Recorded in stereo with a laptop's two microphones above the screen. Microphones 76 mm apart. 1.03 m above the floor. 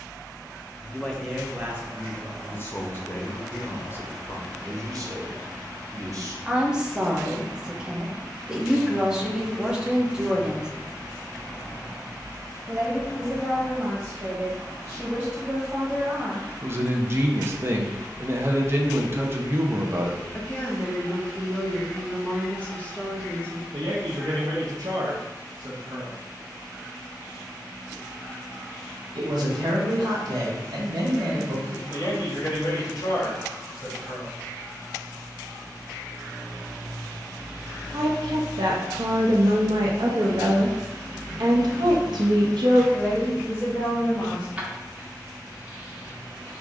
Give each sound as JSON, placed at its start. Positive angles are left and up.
{"t": 0.8, "sound": "a man speaking", "side_deg": 25, "distance_m": 1.1}
{"t": 2.4, "sound": "a man speaking", "side_deg": 30, "distance_m": 0.9}
{"t": 4.6, "sound": "a man speaking", "side_deg": -50, "distance_m": 1.0}
{"t": 6.5, "sound": "a woman speaking", "side_deg": -10, "distance_m": 0.8}
{"t": 12.7, "sound": "a woman speaking", "side_deg": -30, "distance_m": 1.3}
{"t": 16.6, "sound": "a man speaking", "side_deg": -30, "distance_m": 0.8}
{"t": 20.3, "sound": "a woman speaking", "side_deg": 20, "distance_m": 1.4}
{"t": 23.7, "sound": "a man speaking", "side_deg": -60, "distance_m": 1.2}
{"t": 29.1, "sound": "a woman speaking", "side_deg": -65, "distance_m": 1.4}
{"t": 31.9, "sound": "a man speaking", "side_deg": 50, "distance_m": 2.0}
{"t": 37.9, "sound": "a woman speaking", "side_deg": -75, "distance_m": 0.8}
{"t": 42.9, "sound": "a woman speaking", "side_deg": 20, "distance_m": 1.9}
{"t": 44.6, "sound": "keys jangling", "side_deg": -15, "distance_m": 1.3}